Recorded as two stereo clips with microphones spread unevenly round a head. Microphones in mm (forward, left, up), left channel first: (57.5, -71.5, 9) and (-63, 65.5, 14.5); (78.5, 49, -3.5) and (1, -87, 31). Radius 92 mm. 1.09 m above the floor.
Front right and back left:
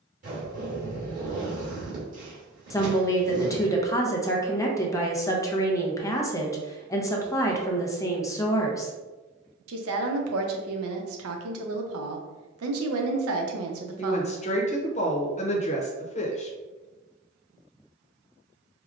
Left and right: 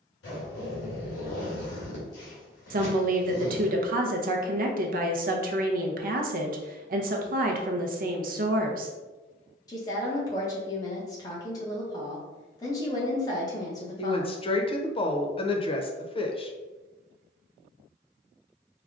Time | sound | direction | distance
0.2 | a zipper | 80° left | 1.7 m
2.7 | a woman speaking | 110° right | 0.6 m
9.7 | a woman speaking | 130° left | 0.7 m
14.0 | a woman speaking | 5° left | 0.7 m